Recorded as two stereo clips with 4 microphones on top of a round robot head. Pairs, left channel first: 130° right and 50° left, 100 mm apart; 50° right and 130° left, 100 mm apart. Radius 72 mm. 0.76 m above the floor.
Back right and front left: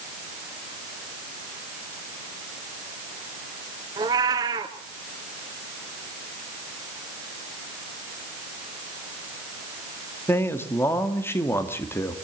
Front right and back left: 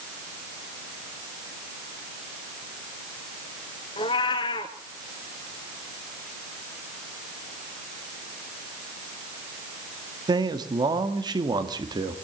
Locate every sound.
4.0 s a cat meowing: 5° right, 1.4 m
10.3 s a man speaking: 165° left, 2 m